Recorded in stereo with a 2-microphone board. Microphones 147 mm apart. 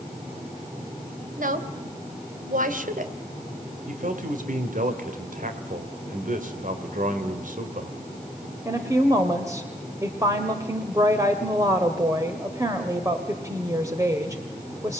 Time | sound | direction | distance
1.4 | a woman speaking | 65° right (ahead or behind) | 2.5 m
3.9 | a man speaking | 65° right (ahead or behind) | 2 m
8.7 | a woman speaking | 20° right (ahead or behind) | 2.0 m